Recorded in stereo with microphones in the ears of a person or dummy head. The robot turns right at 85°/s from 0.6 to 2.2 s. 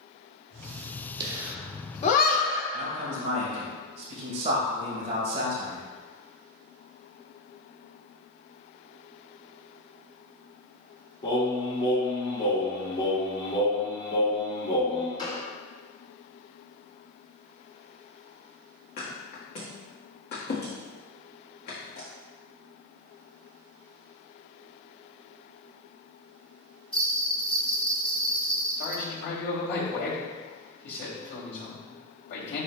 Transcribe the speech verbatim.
Now comes Mike, speaking softly and without satire. Boom, boom, boom, boom, boom, boom, boom. Sergeant, you might be able to play quick, he said, filling his own. But you can't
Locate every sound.
1.2 s laughter: 30° right (ahead or behind), 1.5 m; by 2.6 s 55° left (ahead or behind), 1.5 m
2.7 s a man speaking: 30° right (ahead or behind), 2 m
11.2 s singing: 30° left (ahead or behind), 2 m
15.2 s a gunshot: 30° left (ahead or behind), 1.5 m
19.0 s a thud: 45° left (ahead or behind), 1.5 m
26.9 s a bell: 5° left (ahead or behind), 0.8 m
28.8 s a man speaking: 65° left (ahead or behind), 3 m